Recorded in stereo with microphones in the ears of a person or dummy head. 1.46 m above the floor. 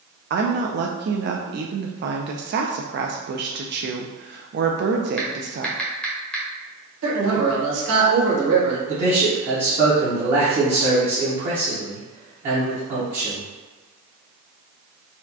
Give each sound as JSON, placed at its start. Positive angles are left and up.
{"t": 0.3, "sound": "a woman speaking", "side_deg": -50, "distance_m": 0.5}
{"t": 5.2, "sound": "typing on a keyboard", "side_deg": 5, "distance_m": 0.8}
{"t": 7.0, "sound": "a man speaking", "side_deg": -70, "distance_m": 1.3}
{"t": 8.9, "sound": "a man speaking", "side_deg": -45, "distance_m": 1.0}